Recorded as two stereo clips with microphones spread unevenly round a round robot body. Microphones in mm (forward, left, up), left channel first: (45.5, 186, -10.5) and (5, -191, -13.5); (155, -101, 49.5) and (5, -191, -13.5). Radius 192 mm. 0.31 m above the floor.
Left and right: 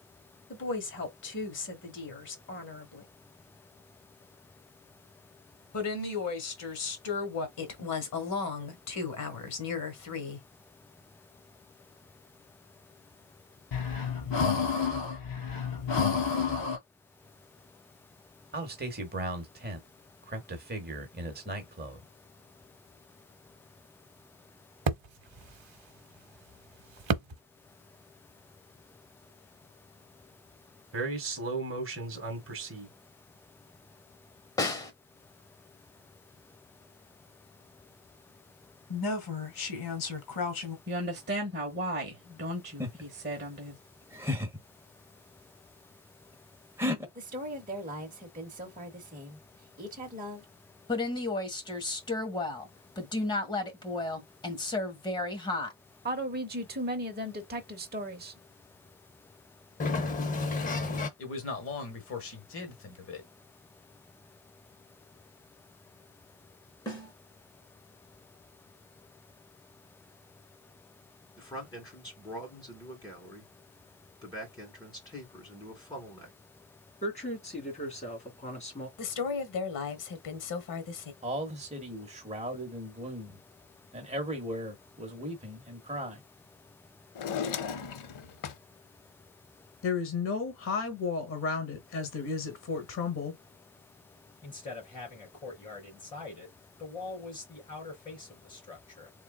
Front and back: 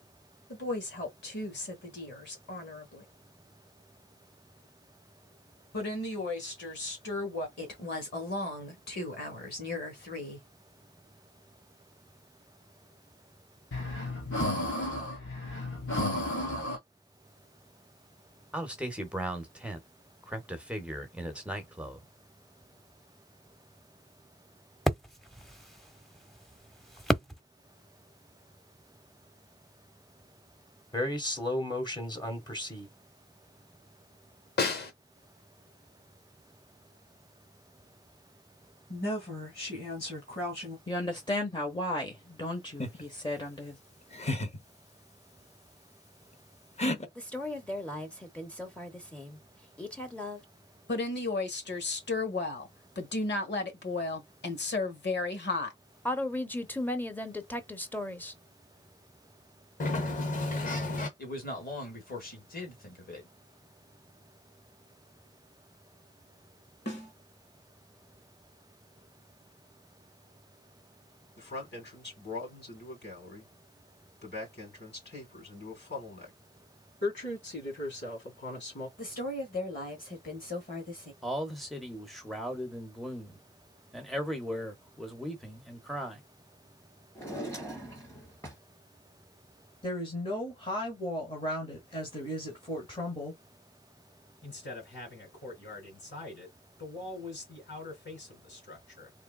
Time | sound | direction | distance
0.5 | a woman speaking | 40° left | 1.8 m
5.7 | a woman speaking | 55° left | 1.7 m
7.6 | a woman speaking | 70° left | 1.6 m
13.7 | breathing | 45° left | 1.6 m
18.5 | a man speaking | 125° right | 1.0 m
24.9 | hammering | 70° right | 1.1 m
30.9 | a man speaking | 45° right | 1.8 m
34.6 | a snare drum | 10° left | 1.0 m
38.9 | a woman speaking | 80° left | 1.7 m
40.9 | a woman speaking | 50° right | 1.1 m
42.8 | laughter | 20° right | 1.0 m
47.1 | a woman speaking | 100° right | 0.9 m
50.9 | a woman speaking | 10° left | 1.5 m
56.0 | a woman speaking | 80° right | 0.9 m
59.8 | a sliding door | 55° left | 0.8 m
61.2 | a man speaking | 65° left | 1.4 m
66.8 | a snare drum | 5° left | 3 m
71.4 | a man speaking | 5° left | 3 m
77.0 | a woman speaking | 10° left | 3 m
79.0 | a woman speaking | 90° left | 1.3 m
81.2 | a man speaking | 130° right | 0.9 m
87.2 | a drawer | 120° left | 0.6 m
89.8 | a woman speaking | 110° left | 1.4 m
94.4 | a man speaking | 5° left | 3.5 m